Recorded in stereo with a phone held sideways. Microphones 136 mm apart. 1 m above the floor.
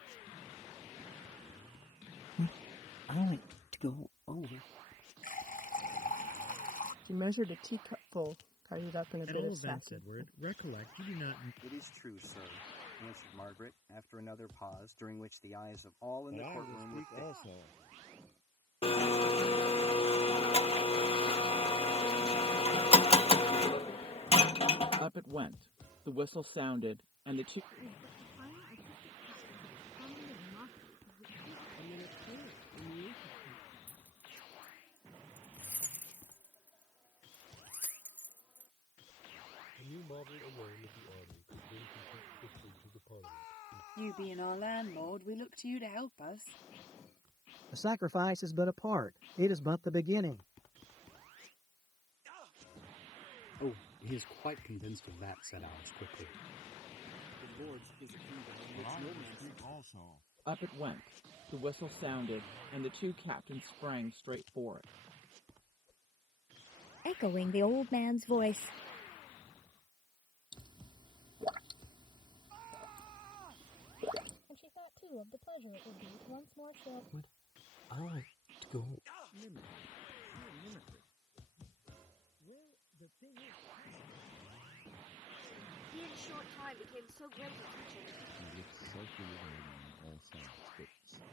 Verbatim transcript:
I want to go over. You measured a teacup full. Carried it up in a bit of sack. At all events, Edward, recollect you do not... It is true, sir, answered Margaret, after another pause, during which the eyes of all in the and courtroom were fixed. Also. Up it went. The whistle sounded, and the two... You being our landlord, we look to you to help us. The sacrifice is but a part. It is but the beginning. Oh, he is quite convinced of that, said Alice quickly. The Lord's is a kingdom in which no man speak also. Up it went. The whistle sounded, and the two captains sprang straight for it. Echoing the old man's voice. Of the pleasure it would be to once more show up. Would I like to go? Mimic. Mimic. Well, the thing is, he in a short time became so great a teacher. He looks so familiar on all sides, but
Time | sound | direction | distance
2.4 | a man speaking | 55° left (ahead or behind) | ?
5.2 | a running tap | 80° left | ?
7.0 | a woman speaking | 30° right (ahead or behind) | ?
9.3 | a man speaking | 80° left | ?
11.6 | a man speaking | 20° left (ahead or behind) | ?
16.3 | a man speaking | 85° left | ?
18.8 | a blender | 45° left (ahead or behind) | ?
25.0 | a woman speaking | 40° right (ahead or behind) | ?
27.7 | a woman speaking | 15° right (ahead or behind) | ?
31.8 | a woman speaking | 55° left (ahead or behind) | ?
33.9 | keys jangling | 15° right (ahead or behind) | ?
39.8 | a man speaking | 65° left (ahead or behind) | ?
44.0 | a woman speaking | 80° left | ?
47.7 | a man speaking | 25° right (ahead or behind) | ?
53.6 | a man speaking | 80° left | ?
57.4 | a man speaking | 55° right (ahead or behind) | ?
58.8 | a man speaking | 65° left (ahead or behind) | ?
60.5 | a woman speaking | 40° right (ahead or behind) | ?
67.0 | a woman speaking | 75° left (ahead or behind) | ?
70.5 | a pop | 35° right (ahead or behind) | ?
74.5 | a woman speaking | 45° left (ahead or behind) | ?
77.1 | a man speaking | 40° left (ahead or behind) | ?
79.3 | a man speaking | 20° right (ahead or behind) | ?
82.4 | a man speaking | 60° left (ahead or behind) | ?
85.9 | a woman speaking | 5° right (ahead or behind) | ?
88.4 | a man speaking | 30° left (ahead or behind) | ?